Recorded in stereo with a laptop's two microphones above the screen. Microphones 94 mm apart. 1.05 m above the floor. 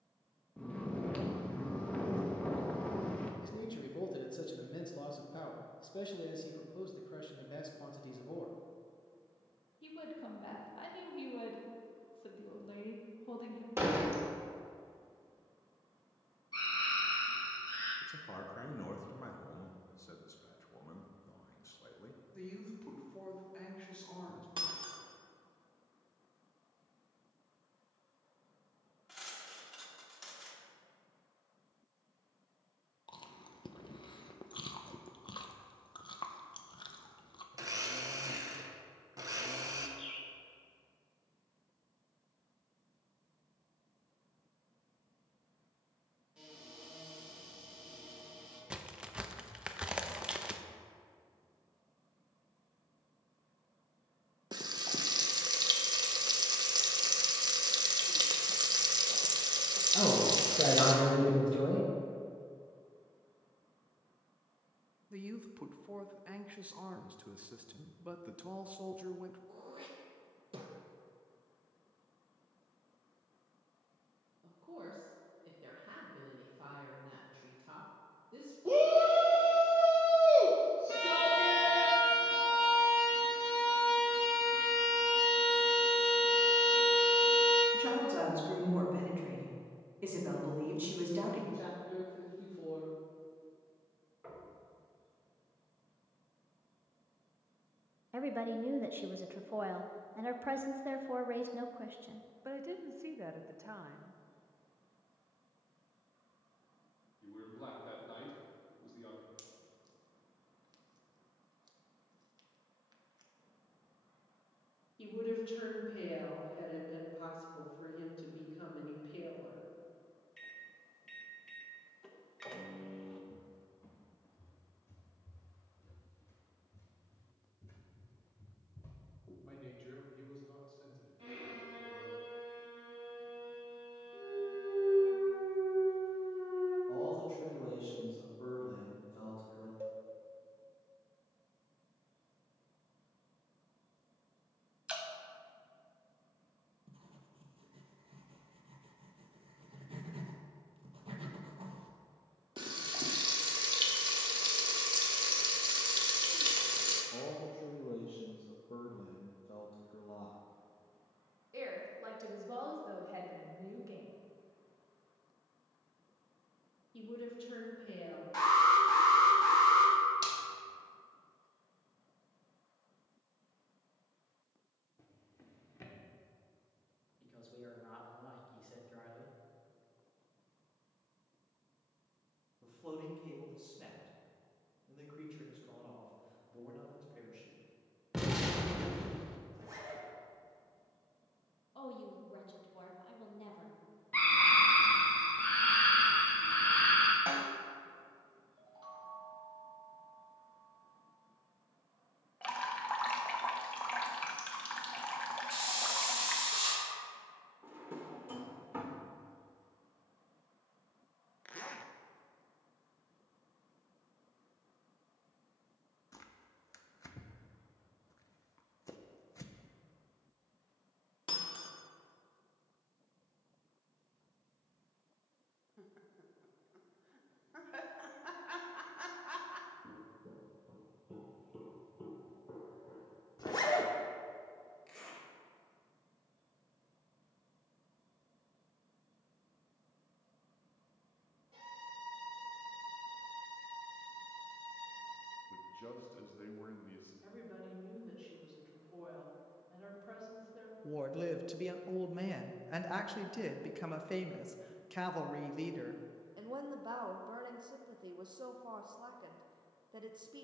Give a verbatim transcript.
His nature revolted at such an immense loss of power, especially as he proposed the crushing of vast quantities of ore. "He would come back. I knew he would," said the old lady, holding him close. "It's a far cry north to my home," said the Spatch Woman, gnawing slightly. The youth put forth anxious arms. Oh, right on, everybody enjoy. The youth put forth anxious arms to assist him, but the tall soldier went... Of course, if there had been any fire in that treetop, this... Stop it! The child's eyes grew more penetrating. Isabelle believed she was doubting. Chapter fifty-four. Everybody knew that she was a Trefoil, and her presence therefore raised no question. But I didn't see that at the time. You were in black that night. It was the un... He would have turned pale had it been possible for him to become any paler. By nature, he was not sensitive. All the tribulations of Birdland fell to Curly. All the tribulations of Birdland fell to Kurlok. Eric liked it as well as though it had been a new game. He would have turned pale. Because we are not alike, he said dryly. The floating cable has snapped, and the creature has gone off, borne out of its parachute. Oh, you wretched dwarf, I will never. Just as they were in the... Everybody knew that she was a Trefoil, and her presence there... Ward lived to be an old man, and actually did become a famous cavalry leader. And when the bow of burning sympathy was so far slackened that its speed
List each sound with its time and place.
0.6 s snoring: 15° left (ahead or behind), 0.7 m
3.4 s a man speaking: 50° left (ahead or behind), 1.0 m
9.8 s a woman speaking: 65° left (ahead or behind), 1.3 m
13.8 s a door slam: 25° right (ahead or behind), 1.2 m
16.5 s a scream: 50° left (ahead or behind), 1.9 m
18.0 s a man speaking: 30° left (ahead or behind), 0.8 m
22.3 s a man speaking: 10° left (ahead or behind), 2.5 m
24.6 s breaking glass: 60° right (ahead or behind), 0.9 m
29.1 s cutlery clinking: centre (ahead or behind), 1.0 m
33.1 s chewing: 55° left (ahead or behind), 0.6 m
37.5 s a blender: 35° right (ahead or behind), 0.6 m
40.0 s a bird: 5° left (ahead or behind), 1.3 m
46.4 s a cupboard door: 10° right (ahead or behind), 3 m
48.7 s a crack: 10° right (ahead or behind), 0.6 m
54.5 s frying: 45° right (ahead or behind), 0.6 m
59.9 s a man speaking: 55° left (ahead or behind), 1.0 m
65.1 s a man speaking: 15° right (ahead or behind), 0.5 m
69.5 s throat clearing: 60° right (ahead or behind), 0.9 m
74.4 s a woman speaking: 60° right (ahead or behind), 1.0 m
78.7 s a shout: 20° right (ahead or behind), 0.7 m
80.9 s a violin: 45° left (ahead or behind), 1.3 m
87.7 s a woman speaking: 20° right (ahead or behind), 2.5 m
91.5 s a woman speaking: 30° left (ahead or behind), 1.7 m
94.2 s knocking: 10° right (ahead or behind), 3.5 m
98.1 s a woman speaking: 20° right (ahead or behind), 0.5 m
102.5 s a woman speaking: 30° right (ahead or behind), 0.5 m
107.2 s a man speaking: 45° left (ahead or behind), 1.8 m
109.4 s a pop: 45° right (ahead or behind), 0.8 m
115.0 s a woman speaking: 70° left (ahead or behind), 2 m
120.4 s a microwave: 5° left (ahead or behind), 0.8 m
123.3 s a cupboard door: 30° left (ahead or behind), 1.9 m
129.5 s a man speaking: 10° left (ahead or behind), 3 m
131.2 s a violin: 80° right, 1.9 m
134.1 s a clunk: 40° left (ahead or behind), 1.7 m
136.9 s a man speaking: 60° left (ahead or behind), 2 m
139.8 s a cowbell: 20° right (ahead or behind), 0.8 m
144.9 s dripping: 10° right (ahead or behind), 1.4 m
146.9 s writing: 70° right (ahead or behind), 0.7 m
152.6 s frying: 55° right (ahead or behind), 1.0 m
157.1 s a man speaking: 80° left, 0.7 m
161.5 s a woman speaking: 35° right (ahead or behind), 1.1 m
166.9 s a woman speaking: 65° left (ahead or behind), 1.7 m
168.3 s an alarm: 40° left (ahead or behind), 1.8 m
170.2 s a splash: 45° right (ahead or behind), 1.1 m
175.0 s a drawer: 30° left (ahead or behind), 0.9 m
177.2 s a man speaking: 10° left (ahead or behind), 1.4 m
182.6 s a man speaking: 10° right (ahead or behind), 2 m
188.1 s an explosion: 5° right (ahead or behind), 0.9 m
189.5 s a zipper: 35° right (ahead or behind), 1.6 m
191.8 s a woman speaking: 70° left (ahead or behind), 1.3 m
194.1 s a scream: 20° left (ahead or behind), 0.8 m
197.3 s a snare drum: 20° right (ahead or behind), 0.9 m
198.6 s a chime: 50° right (ahead or behind), 0.7 m
202.4 s dripping: 15° left (ahead or behind), 0.7 m
205.5 s a hiss: 70° right (ahead or behind), 2 m
207.6 s a drawer: 20° right (ahead or behind), 0.8 m
211.4 s a zipper: 15° left (ahead or behind), 0.5 m
216.1 s tearing paper: 35° left (ahead or behind), 0.5 m
221.3 s breaking glass: 60° left (ahead or behind), 0.9 m
225.8 s laughter: 15° right (ahead or behind), 0.9 m
229.8 s footsteps: 50° right (ahead or behind), 1.6 m; by 233.2 s 55° left (ahead or behind), 1.7 m
233.4 s a zipper: 45° left (ahead or behind), 0.9 m
234.9 s a zipper: 10° left (ahead or behind), 1.3 m
241.5 s a violin: 70° right (ahead or behind), 2 m
245.5 s a man speaking: 20° left (ahead or behind), 1.2 m
247.2 s a woman speaking: 10° right (ahead or behind), 2.5 m
250.8 s a woman speaking: 5° right (ahead or behind), 0.6 m
256.4 s a woman speaking: 50° right (ahead or behind), 0.6 m